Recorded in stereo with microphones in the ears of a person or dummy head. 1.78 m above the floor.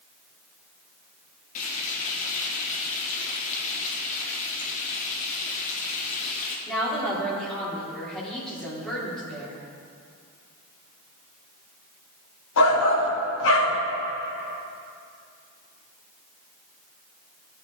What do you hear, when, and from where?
1.6 s frying: 40° left (ahead or behind), 2 m
6.7 s a woman speaking: centre (ahead or behind), 4 m
12.6 s a shout: 70° left (ahead or behind), 1.4 m